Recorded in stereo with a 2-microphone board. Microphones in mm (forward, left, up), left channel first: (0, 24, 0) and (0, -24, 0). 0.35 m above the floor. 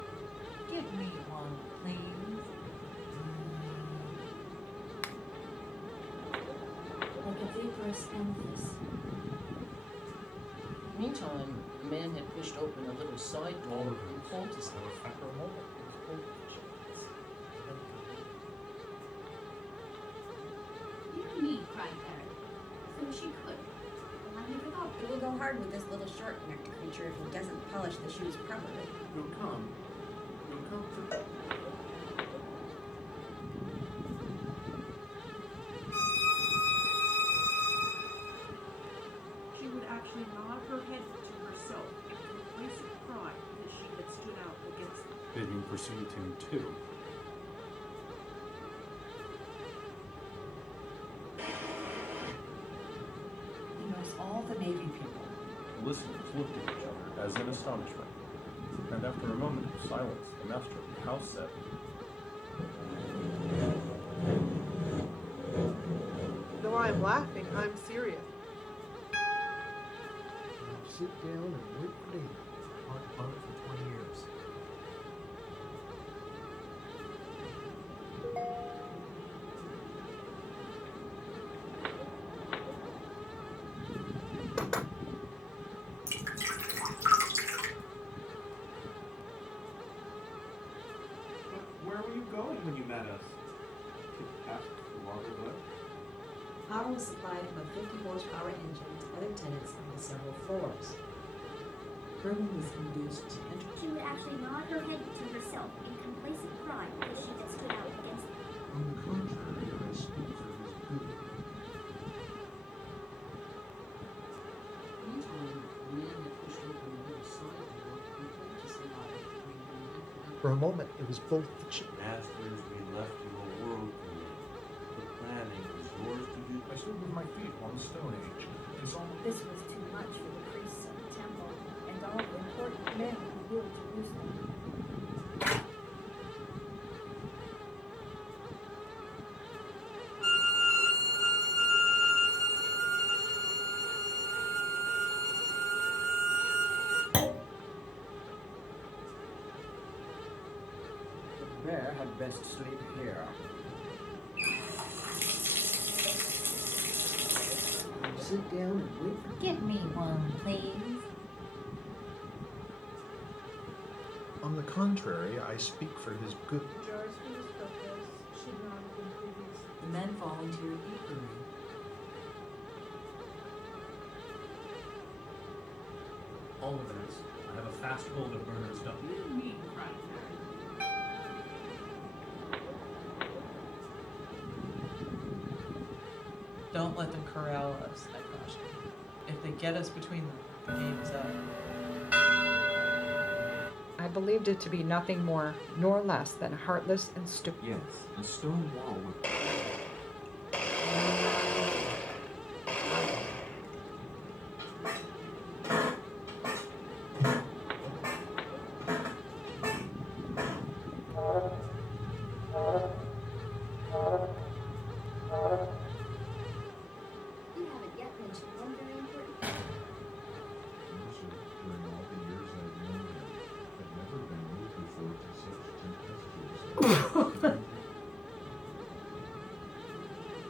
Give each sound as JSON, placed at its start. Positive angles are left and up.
{"t": 0.7, "sound": "a woman speaking", "side_deg": 40, "distance_m": 2.0}
{"t": 3.1, "sound": "a phone buzzing", "side_deg": 50, "distance_m": 0.8}
{"t": 5.0, "sound": "a finger snap", "side_deg": 40, "distance_m": 0.8}
{"t": 7.2, "sound": "a woman speaking", "side_deg": 45, "distance_m": 7.0}
{"t": 10.9, "sound": "a woman speaking", "side_deg": -15, "distance_m": 2.0}
{"t": 13.7, "sound": "a man speaking", "side_deg": -40, "distance_m": 3.5}
{"t": 15.2, "sound": "a man speaking", "side_deg": -45, "distance_m": 2.0}
{"t": 21.1, "sound": "a woman speaking", "side_deg": -15, "distance_m": 4.5}
{"t": 25.0, "sound": "a woman speaking", "side_deg": 0, "distance_m": 2.5}
{"t": 29.1, "sound": "a man speaking", "side_deg": 40, "distance_m": 3.5}
{"t": 31.1, "sound": "a cowbell", "side_deg": 60, "distance_m": 1.3}
{"t": 35.9, "sound": "a violin", "side_deg": 55, "distance_m": 1.8}
{"t": 39.5, "sound": "a woman speaking", "side_deg": -45, "distance_m": 3.0}
{"t": 45.4, "sound": "a man speaking", "side_deg": 0, "distance_m": 2.0}
{"t": 51.4, "sound": "a drawer", "side_deg": -45, "distance_m": 4.0}
{"t": 53.8, "sound": "a woman speaking", "side_deg": -30, "distance_m": 2.5}
{"t": 55.8, "sound": "a man speaking", "side_deg": 50, "distance_m": 1.5}
{"t": 62.6, "sound": "sawing", "side_deg": 40, "distance_m": 6.5}
{"t": 66.6, "sound": "a woman speaking", "side_deg": -20, "distance_m": 1.0}
{"t": 69.1, "sound": "a piano", "side_deg": -25, "distance_m": 2.0}
{"t": 70.6, "sound": "a man speaking", "side_deg": -25, "distance_m": 1.3}
{"t": 72.9, "sound": "a man speaking", "side_deg": -5, "distance_m": 3.0}
{"t": 78.2, "sound": "a ringtone", "side_deg": -35, "distance_m": 0.8}
{"t": 84.6, "sound": "knocking", "side_deg": 15, "distance_m": 9.0}
{"t": 86.1, "sound": "dripping", "side_deg": -70, "distance_m": 3.0}
{"t": 91.5, "sound": "a man speaking", "side_deg": 45, "distance_m": 5.5}
{"t": 96.7, "sound": "a woman speaking", "side_deg": 15, "distance_m": 4.5}
{"t": 102.2, "sound": "a woman speaking", "side_deg": 10, "distance_m": 4.0}
{"t": 103.8, "sound": "a woman speaking", "side_deg": -50, "distance_m": 3.0}
{"t": 108.7, "sound": "a man speaking", "side_deg": 20, "distance_m": 6.0}
{"t": 115.0, "sound": "a woman speaking", "side_deg": -15, "distance_m": 4.5}
{"t": 120.4, "sound": "a man speaking", "side_deg": -20, "distance_m": 1.0}
{"t": 121.9, "sound": "a man speaking", "side_deg": -65, "distance_m": 3.5}
{"t": 126.7, "sound": "a man speaking", "side_deg": 35, "distance_m": 1.8}
{"t": 129.2, "sound": "a woman speaking", "side_deg": 45, "distance_m": 2.0}
{"t": 135.4, "sound": "a door slam", "side_deg": 30, "distance_m": 8.0}
{"t": 140.2, "sound": "a violin", "side_deg": 10, "distance_m": 6.0}
{"t": 147.1, "sound": "a clunk", "side_deg": -25, "distance_m": 1.3}
{"t": 151.4, "sound": "a man speaking", "side_deg": -45, "distance_m": 2.5}
{"t": 154.4, "sound": "a running tap", "side_deg": -55, "distance_m": 1.0}
{"t": 157.9, "sound": "a man speaking", "side_deg": 10, "distance_m": 6.0}
{"t": 159.4, "sound": "a woman speaking", "side_deg": -40, "distance_m": 2.5}
{"t": 164.4, "sound": "a man speaking", "side_deg": 30, "distance_m": 1.3}
{"t": 166.7, "sound": "a woman speaking", "side_deg": -25, "distance_m": 1.2}
{"t": 169.8, "sound": "a woman speaking", "side_deg": 5, "distance_m": 3.5}
{"t": 176.6, "sound": "a man speaking", "side_deg": -10, "distance_m": 4.5}
{"t": 179.0, "sound": "a woman speaking", "side_deg": 35, "distance_m": 4.0}
{"t": 180.8, "sound": "a piano", "side_deg": -40, "distance_m": 3.0}
{"t": 186.7, "sound": "a woman speaking", "side_deg": 5, "distance_m": 2.5}
{"t": 190.7, "sound": "a bell", "side_deg": -35, "distance_m": 1.3}
{"t": 194.0, "sound": "a woman speaking", "side_deg": 25, "distance_m": 0.9}
{"t": 197.6, "sound": "a man speaking", "side_deg": -50, "distance_m": 3.0}
{"t": 199.2, "sound": "a blender", "side_deg": 25, "distance_m": 1.2}
{"t": 204.6, "sound": "a squeak", "side_deg": -70, "distance_m": 4.5}
{"t": 211.1, "sound": "an alarm", "side_deg": 35, "distance_m": 0.9}
{"t": 217.6, "sound": "a woman speaking", "side_deg": 10, "distance_m": 6.0}
{"t": 219.4, "sound": "an explosion", "side_deg": -35, "distance_m": 1.9}
{"t": 220.9, "sound": "a man speaking", "side_deg": 15, "distance_m": 5.5}
{"t": 226.8, "sound": "a giggle", "side_deg": 20, "distance_m": 2.0}